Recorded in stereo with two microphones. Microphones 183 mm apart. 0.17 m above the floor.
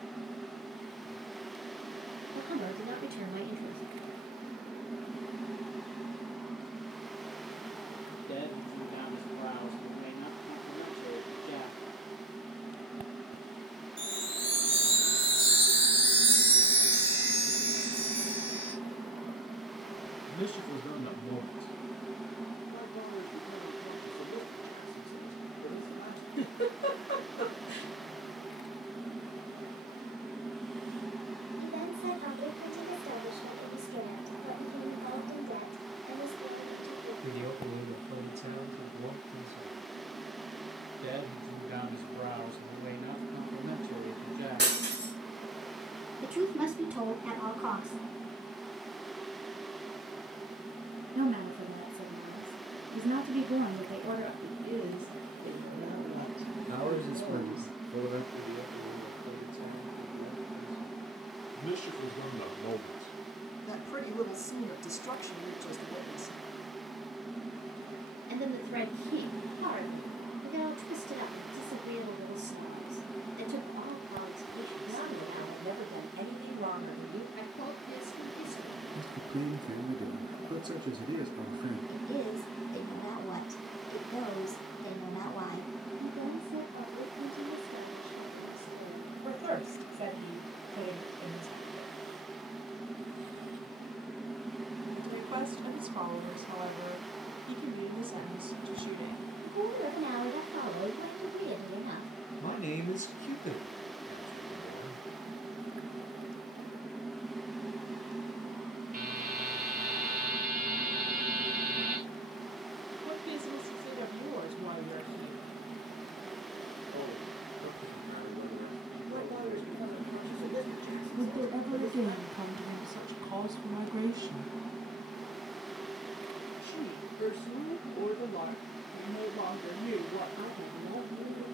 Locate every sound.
2.3 s a woman speaking: 60° right (ahead or behind), 4 m
8.3 s a man speaking: 50° left (ahead or behind), 4 m
14.0 s a chime: 30° right (ahead or behind), 3 m
20.3 s a man speaking: 30° left (ahead or behind), 1.6 m
22.7 s a man speaking: 65° left (ahead or behind), 3.5 m
26.4 s a giggle: 75° left (ahead or behind), 2.5 m
31.6 s a woman speaking: 75° right (ahead or behind), 5.5 m
37.2 s a man speaking: 40° right (ahead or behind), 1.9 m
41.0 s a man speaking: 60° right (ahead or behind), 2.5 m
44.6 s breaking glass: 70° right (ahead or behind), 5 m
46.2 s a woman speaking: 10° right (ahead or behind), 1.2 m
51.1 s a woman speaking: 50° right (ahead or behind), 1.5 m
54.4 s a woman speaking: 60° right (ahead or behind), 4.5 m
56.7 s a man speaking: 50° right (ahead or behind), 2.5 m
58.3 s a man speaking: 75° right (ahead or behind), 5.5 m
61.5 s a man speaking: 40° left (ahead or behind), 3.5 m
63.7 s a woman speaking: 15° left (ahead or behind), 1.0 m
68.3 s a woman speaking: 70° right (ahead or behind), 4 m
74.9 s a woman speaking: 70° right (ahead or behind), 5 m
77.3 s a woman speaking: 60° left (ahead or behind), 3 m
79.0 s a man speaking: 25° right (ahead or behind), 2.0 m
81.9 s a woman speaking: 20° left (ahead or behind), 1.6 m
86.0 s a woman speaking: 60° right (ahead or behind), 6 m
89.2 s a woman speaking: 35° right (ahead or behind), 3.5 m
95.0 s a woman speaking: 30° right (ahead or behind), 1.3 m
99.4 s a woman speaking: 75° right (ahead or behind), 5 m
102.4 s a man speaking: 45° left (ahead or behind), 1.6 m
108.9 s a buzzer: 50° right (ahead or behind), 1.9 m
113.0 s a woman speaking: 30° right (ahead or behind), 1.4 m
116.9 s a man speaking: 75° right (ahead or behind), 5.5 m
119.1 s a man speaking: 70° right (ahead or behind), 4.5 m
121.2 s a woman speaking: 20° right (ahead or behind), 1.1 m
126.6 s a woman speaking: 65° left (ahead or behind), 3 m
130.4 s a woman speaking: 70° right (ahead or behind), 5 m